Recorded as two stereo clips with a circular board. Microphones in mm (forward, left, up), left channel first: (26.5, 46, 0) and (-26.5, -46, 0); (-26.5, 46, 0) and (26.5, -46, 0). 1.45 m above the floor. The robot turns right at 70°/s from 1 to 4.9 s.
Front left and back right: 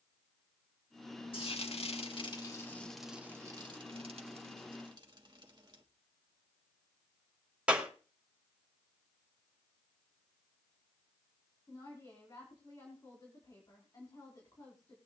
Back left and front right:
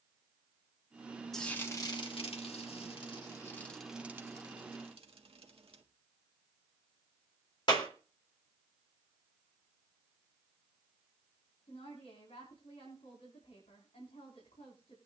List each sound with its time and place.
1.3 s frying: 35° left, 1.5 m; by 5.8 s 75° right, 1.5 m
7.7 s a clap: 160° left, 2.5 m
11.7 s a woman speaking: 115° left, 4.5 m